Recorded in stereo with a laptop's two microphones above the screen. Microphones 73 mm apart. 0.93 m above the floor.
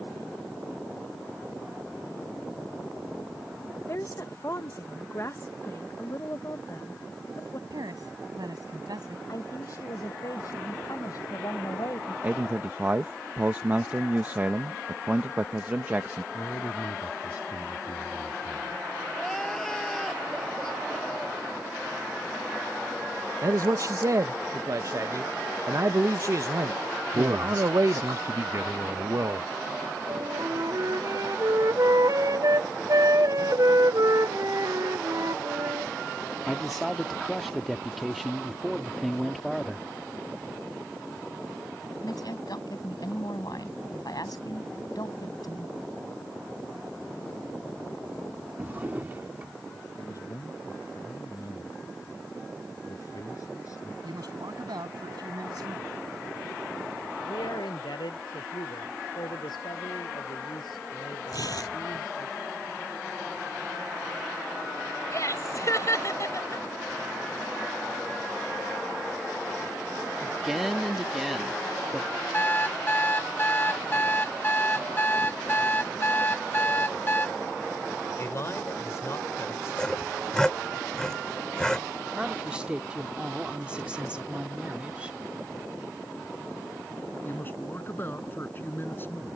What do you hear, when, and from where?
3.9 s a woman speaking: 40° left (ahead or behind)
7.7 s a woman speaking: 65° right (ahead or behind)
9.3 s a man speaking: 55° left (ahead or behind)
12.2 s a man speaking: 25° right (ahead or behind)
16.3 s a man speaking: 60° left (ahead or behind)
19.2 s crying: 5° left (ahead or behind)
23.4 s a man speaking: 50° right (ahead or behind)
27.1 s a man speaking: 50° right (ahead or behind)
30.1 s a flute: 60° right (ahead or behind)
36.5 s a man speaking: centre (ahead or behind)
42.0 s a woman speaking: 65° left (ahead or behind)
48.6 s a drawer: 30° right (ahead or behind)
50.0 s a man speaking: 50° left (ahead or behind)
54.0 s a man speaking: 65° right (ahead or behind)
57.2 s a man speaking: 80° left
61.3 s tearing paper: 60° left (ahead or behind)
65.1 s laughter: 45° left (ahead or behind)
70.2 s a woman speaking: 5° right (ahead or behind)
72.3 s an alarm clock: 30° left (ahead or behind)
78.2 s a man speaking: 40° left (ahead or behind)
79.8 s sawing: 10° left (ahead or behind)
82.1 s a woman speaking: 15° right (ahead or behind)
87.2 s a man speaking: 30° left (ahead or behind)